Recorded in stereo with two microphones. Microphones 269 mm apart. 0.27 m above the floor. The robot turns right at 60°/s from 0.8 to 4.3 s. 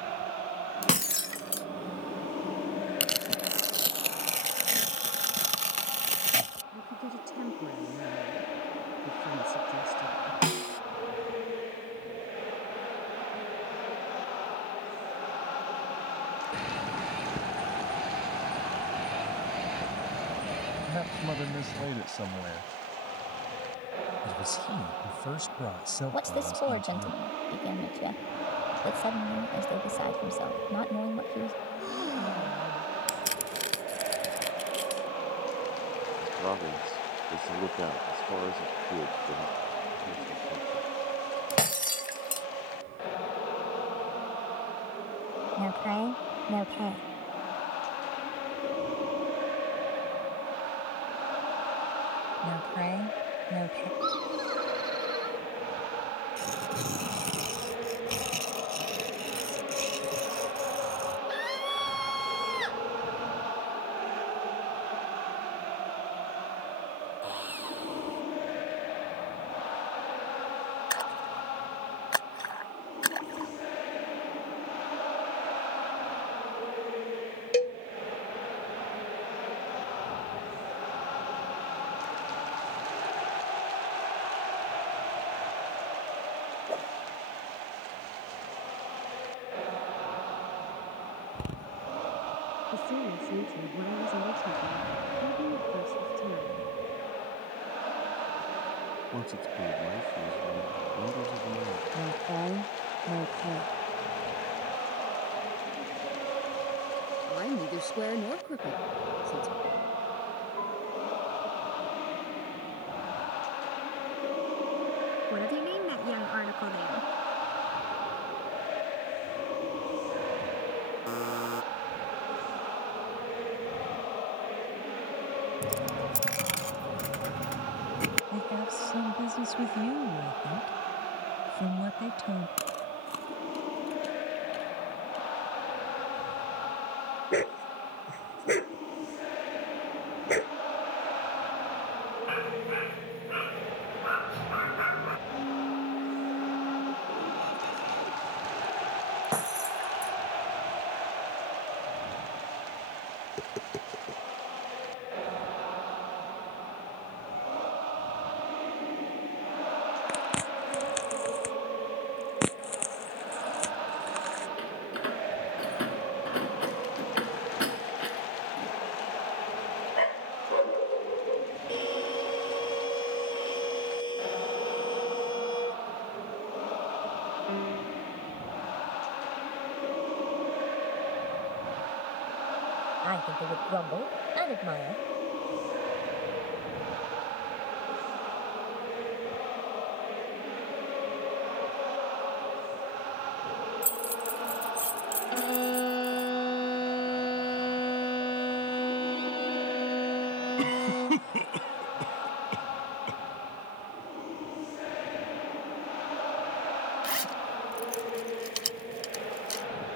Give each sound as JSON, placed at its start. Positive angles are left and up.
{"t": 0.8, "sound": "breaking glass", "side_deg": 20}
{"t": 3.0, "sound": "tearing paper", "side_deg": 5}
{"t": 6.7, "sound": "a woman speaking", "side_deg": -50}
{"t": 10.4, "sound": "a snare drum", "side_deg": -30}
{"t": 16.5, "sound": "a bird", "side_deg": 0}
{"t": 20.9, "sound": "a man speaking", "side_deg": -15}
{"t": 24.2, "sound": "a man speaking", "side_deg": 15}
{"t": 26.1, "sound": "a woman speaking", "side_deg": 20}
{"t": 31.6, "sound": "a gasp", "side_deg": -15}
{"t": 33.1, "sound": "a crack", "side_deg": -30}
{"t": 36.2, "sound": "a man speaking", "side_deg": -15}
{"t": 41.5, "sound": "breaking glass", "side_deg": 30}
{"t": 45.6, "sound": "a woman speaking", "side_deg": -10}
{"t": 52.4, "sound": "a woman speaking", "side_deg": 35}
{"t": 54.0, "sound": "laughter", "side_deg": -15}
{"t": 56.4, "sound": "tearing paper", "side_deg": -75}
{"t": 61.3, "sound": "a scream", "side_deg": 0}
{"t": 67.2, "sound": "sawing", "side_deg": -5}
{"t": 70.9, "sound": "a splash", "side_deg": 15}
{"t": 77.5, "sound": "a cowbell", "side_deg": 35}
{"t": 86.7, "sound": "a whoosh", "side_deg": -10}
{"t": 91.3, "sound": "a door slam", "side_deg": -65}
{"t": 92.7, "sound": "a woman speaking", "side_deg": -70}
{"t": 99.1, "sound": "a man speaking", "side_deg": -20}
{"t": 101.9, "sound": "a woman speaking", "side_deg": -10}
{"t": 107.3, "sound": "a woman speaking", "side_deg": 15}
{"t": 109.6, "sound": "a piano", "side_deg": -60}
{"t": 115.3, "sound": "a woman speaking", "side_deg": -65}
{"t": 121.1, "sound": "a buzzer", "side_deg": 90}
{"t": 125.6, "sound": "a dropped coin", "side_deg": -45}
{"t": 128.3, "sound": "a woman speaking", "side_deg": -45}
{"t": 132.6, "sound": "chewing", "side_deg": 25}
{"t": 137.3, "sound": "a dog barking", "side_deg": 40}
{"t": 142.3, "sound": "a dog barking", "side_deg": -70}
{"t": 145.3, "sound": "a flute", "side_deg": 55}
{"t": 147.1, "sound": "a shout", "side_deg": 80}
{"t": 149.2, "sound": "breaking glass", "side_deg": -15}
{"t": 153.2, "sound": "tapping", "side_deg": 10}
{"t": 157.3, "sound": "a flute", "side_deg": -75}
{"t": 160.1, "sound": "chewing", "side_deg": 0}
{"t": 164.6, "sound": "a door slam", "side_deg": -55}
{"t": 170.0, "sound": "a dog barking", "side_deg": 55}
{"t": 171.7, "sound": "a violin", "side_deg": 15}
{"t": 177.5, "sound": "a piano", "side_deg": -90}
{"t": 183.0, "sound": "a woman speaking", "side_deg": -15}
{"t": 193.8, "sound": "keys jangling", "side_deg": -10}
{"t": 195.3, "sound": "a violin", "side_deg": 20}
{"t": 200.6, "sound": "a cough", "side_deg": -55}
{"t": 207.0, "sound": "a zipper", "side_deg": -55}